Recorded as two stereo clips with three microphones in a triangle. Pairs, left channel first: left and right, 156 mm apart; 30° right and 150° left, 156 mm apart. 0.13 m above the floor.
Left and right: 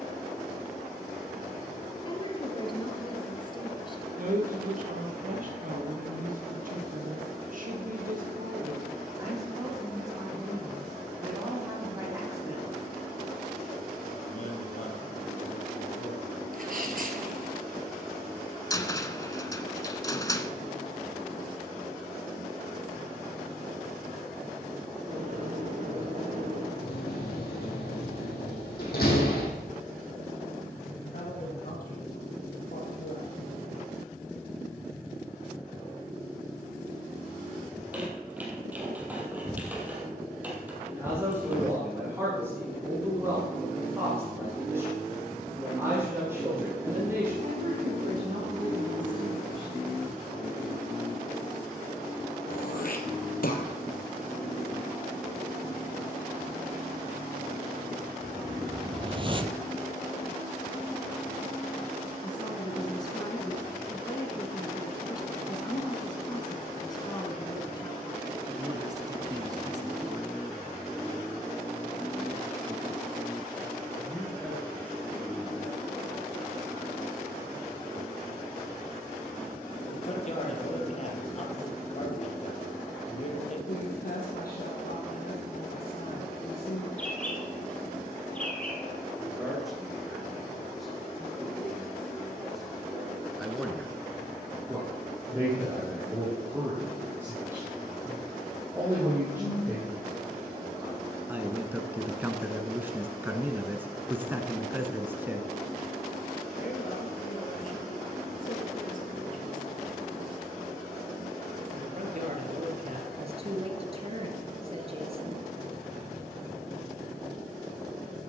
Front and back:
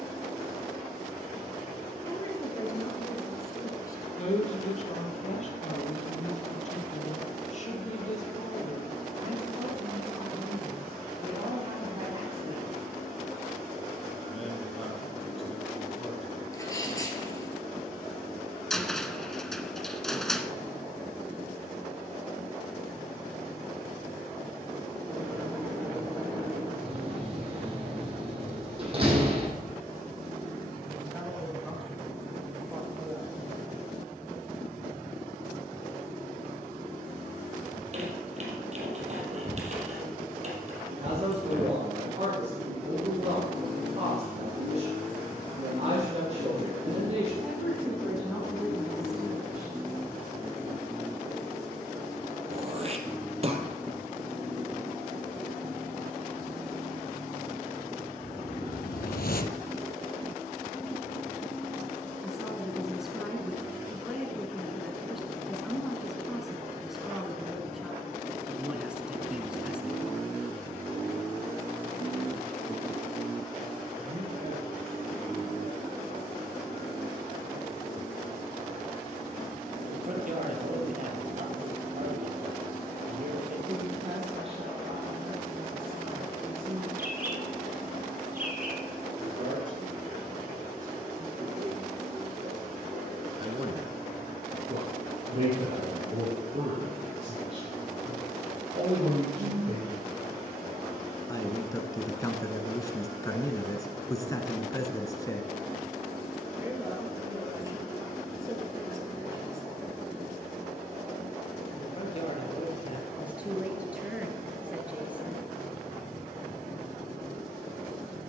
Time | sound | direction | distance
2.0 | a woman speaking | 35° left | 2.5 m
4.2 | a woman speaking | 70° right | 3.5 m
9.2 | a woman speaking | 155° right | 5.5 m
14.2 | a man speaking | 60° left | 4.5 m
16.5 | a sneeze | 95° right | 2 m
18.7 | a cupboard door | 55° left | 0.8 m
25.1 | boiling | 125° right | 6.5 m
26.9 | a door slam | 100° left | 4.5 m
31.0 | a man speaking | 60° left | 5.5 m
37.7 | a squeak | 170° right | 3 m
40.9 | a man speaking | 165° right | 6.5 m
47.4 | a woman speaking | 125° right | 6 m
52.5 | throat clearing | 105° left | 1.6 m
58.2 | a whoosh | 35° right | 1.0 m
62.2 | a woman speaking | 65° left | 1.6 m
68.5 | a man speaking | 130° right | 1.2 m
74.0 | a man speaking | 170° left | 7 m
79.8 | a man speaking | 130° left | 3.5 m
83.7 | a woman speaking | 100° left | 3 m
87.0 | a bird | 170° left | 3 m
89.2 | a man speaking | straight behind | 6 m
93.4 | a man speaking | straight behind | 1.6 m
94.7 | a man speaking | 165° right | 5 m
101.3 | a man speaking | 35° right | 1.2 m
106.5 | a woman speaking | 85° left | 3 m
111.7 | a man speaking | 65° right | 3 m
113.1 | a woman speaking | 130° right | 2.5 m